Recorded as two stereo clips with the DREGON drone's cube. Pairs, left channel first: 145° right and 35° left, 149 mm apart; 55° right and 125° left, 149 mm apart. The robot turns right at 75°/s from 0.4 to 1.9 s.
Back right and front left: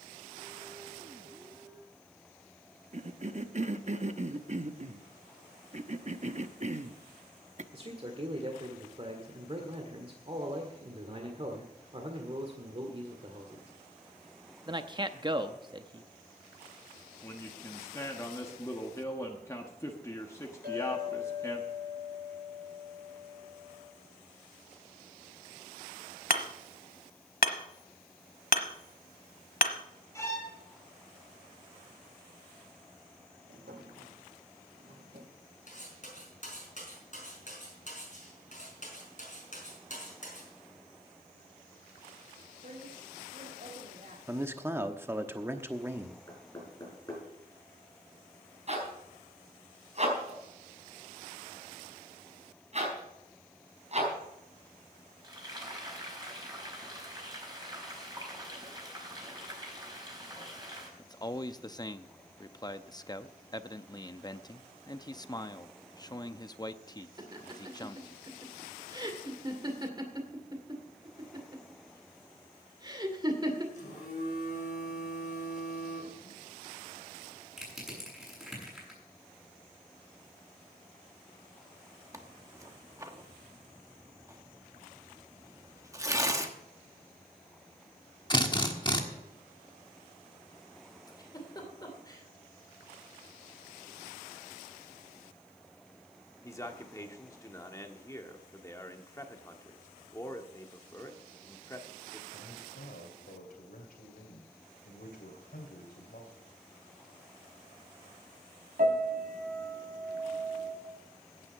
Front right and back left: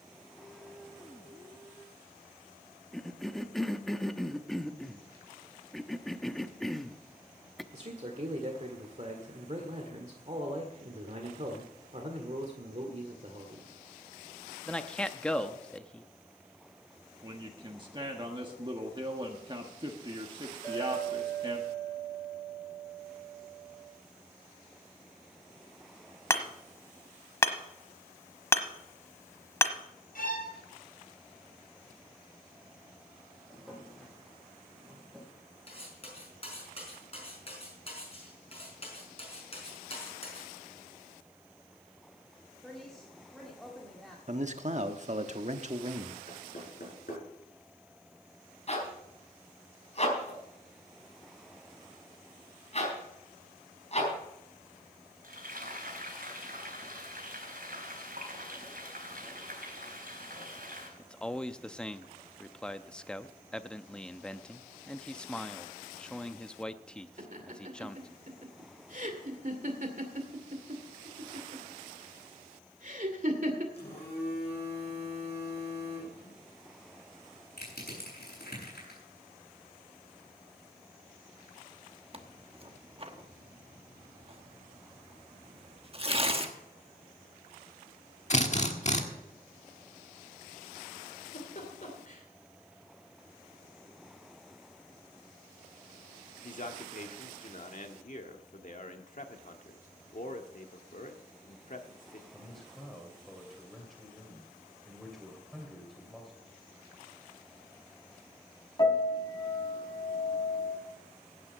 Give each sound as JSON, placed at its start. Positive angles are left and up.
{"t": 2.9, "sound": "a cough", "azimuth_deg": 30, "distance_m": 0.9}
{"t": 7.7, "sound": "a man speaking", "azimuth_deg": 85, "distance_m": 1.6}
{"t": 14.7, "sound": "a man speaking", "azimuth_deg": 20, "distance_m": 0.7}
{"t": 17.2, "sound": "a man speaking", "azimuth_deg": 160, "distance_m": 1.3}
{"t": 20.6, "sound": "a clink", "azimuth_deg": 15, "distance_m": 5.5}
{"t": 26.3, "sound": "hammering", "azimuth_deg": -130, "distance_m": 1.1}
{"t": 30.1, "sound": "a violin", "azimuth_deg": -75, "distance_m": 4.0}
{"t": 33.5, "sound": "a drawer", "azimuth_deg": 35, "distance_m": 7.5}
{"t": 35.7, "sound": "cutlery clinking", "azimuth_deg": -105, "distance_m": 5.0}
{"t": 42.6, "sound": "a woman speaking", "azimuth_deg": 30, "distance_m": 1.9}
{"t": 44.3, "sound": "a man speaking", "azimuth_deg": 105, "distance_m": 1.1}
{"t": 46.3, "sound": "knocking", "azimuth_deg": -80, "distance_m": 6.5}
{"t": 48.7, "sound": "a zipper", "azimuth_deg": -10, "distance_m": 4.5}
{"t": 55.2, "sound": "frying", "azimuth_deg": 100, "distance_m": 4.5}
{"t": 61.0, "sound": "a man speaking", "azimuth_deg": -130, "distance_m": 0.5}
{"t": 67.2, "sound": "laughter", "azimuth_deg": 95, "distance_m": 2.5}
{"t": 73.7, "sound": "a phone buzzing", "azimuth_deg": -105, "distance_m": 7.5}
{"t": 77.6, "sound": "crushing", "azimuth_deg": -55, "distance_m": 7.0}
{"t": 82.1, "sound": "tearing paper", "azimuth_deg": 95, "distance_m": 1.2}
{"t": 88.3, "sound": "a drill", "azimuth_deg": -90, "distance_m": 1.4}
{"t": 91.1, "sound": "a giggle", "azimuth_deg": -85, "distance_m": 3.0}
{"t": 96.4, "sound": "a man speaking", "azimuth_deg": -80, "distance_m": 1.4}
{"t": 102.3, "sound": "a man speaking", "azimuth_deg": -145, "distance_m": 2.5}
{"t": 108.8, "sound": "a piano", "azimuth_deg": 5, "distance_m": 4.5}